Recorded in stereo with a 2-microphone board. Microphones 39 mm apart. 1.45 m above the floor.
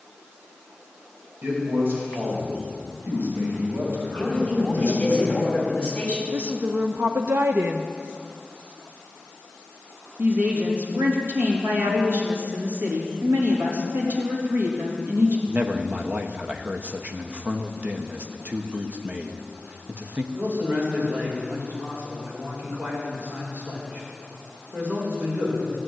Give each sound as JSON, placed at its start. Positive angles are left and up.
{"t": 1.4, "sound": "a man speaking", "side_deg": -50, "distance_m": 6.0}
{"t": 4.1, "sound": "a man speaking", "side_deg": 20, "distance_m": 5.5}
{"t": 6.3, "sound": "a woman speaking", "side_deg": -65, "distance_m": 0.8}
{"t": 10.2, "sound": "a woman speaking", "side_deg": -80, "distance_m": 3.5}
{"t": 15.5, "sound": "a man speaking", "side_deg": -35, "distance_m": 1.2}
{"t": 20.3, "sound": "a man speaking", "side_deg": -40, "distance_m": 5.0}